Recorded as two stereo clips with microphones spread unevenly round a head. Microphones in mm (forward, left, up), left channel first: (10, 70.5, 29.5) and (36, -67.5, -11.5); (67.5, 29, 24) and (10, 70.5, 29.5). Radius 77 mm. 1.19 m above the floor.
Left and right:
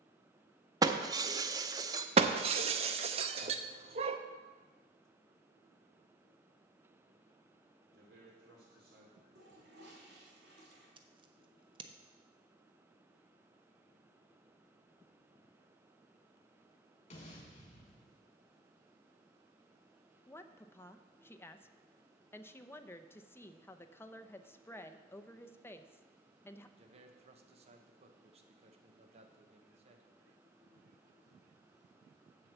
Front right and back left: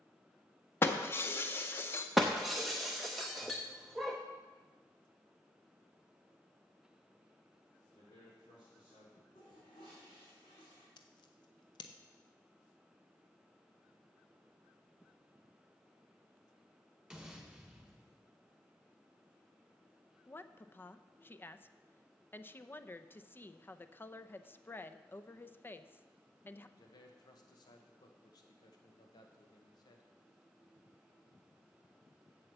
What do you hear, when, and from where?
0.8 s breaking glass: 5° right, 0.6 m
2.2 s breaking glass: 135° right, 0.5 m
7.9 s a man speaking: 80° right, 3 m
9.3 s a toilet flushing: 80° right, 4.5 m
11.0 s scissors: 20° right, 1.0 m
17.1 s an explosion: 60° left, 2.5 m
20.3 s a woman speaking: 30° left, 0.7 m
26.8 s a man speaking: 50° right, 1.3 m